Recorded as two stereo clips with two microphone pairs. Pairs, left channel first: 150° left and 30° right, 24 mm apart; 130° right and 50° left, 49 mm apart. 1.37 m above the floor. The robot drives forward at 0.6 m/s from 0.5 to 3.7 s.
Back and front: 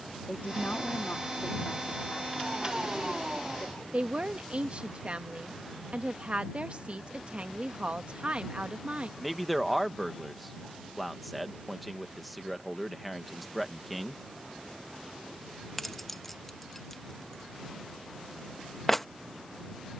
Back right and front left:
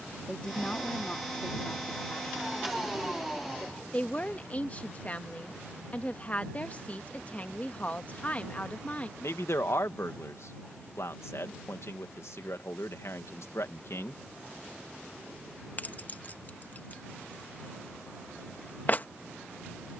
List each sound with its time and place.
0.3 s a woman speaking: 165° left; by 3.8 s 170° left
3.9 s a woman speaking: 65° right
9.2 s a man speaking: 115° right
15.8 s keys jangling: 140° right